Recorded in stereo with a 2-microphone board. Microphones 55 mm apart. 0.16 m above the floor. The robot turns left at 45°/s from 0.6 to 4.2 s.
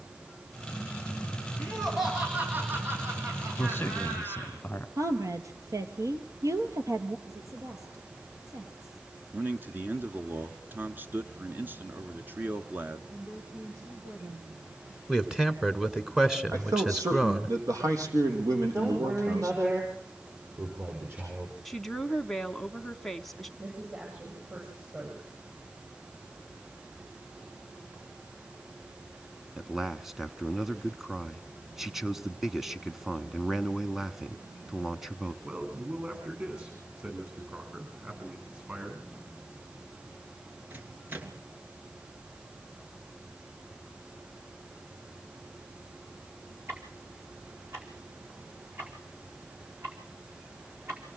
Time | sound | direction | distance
1.6 | laughter | 15° left | 8 m
3.6 | a man speaking | 40° left (ahead or behind) | 1.5 m
5.0 | a woman speaking | 70° right (ahead or behind) | 3 m
7.3 | a woman speaking | 70° right (ahead or behind) | 5 m
9.3 | a man speaking | 35° right (ahead or behind) | 1.7 m
13.1 | a woman speaking | 70° right (ahead or behind) | 7 m
15.1 | a man speaking | 10° right (ahead or behind) | 1.7 m
16.5 | a man speaking | 75° right (ahead or behind) | 6 m
18.7 | a man speaking | 40° right (ahead or behind) | 6 m
21.6 | a woman speaking | 5° left (ahead or behind) | 1.2 m
23.6 | a woman speaking | 35° right (ahead or behind) | 9.5 m
29.6 | a man speaking | 5° right (ahead or behind) | 1.2 m
35.4 | a man speaking | 30° right (ahead or behind) | 9.5 m
40.7 | a microwave | 35° right (ahead or behind) | 2.5 m
46.7 | ticking | 45° right (ahead or behind) | 4.5 m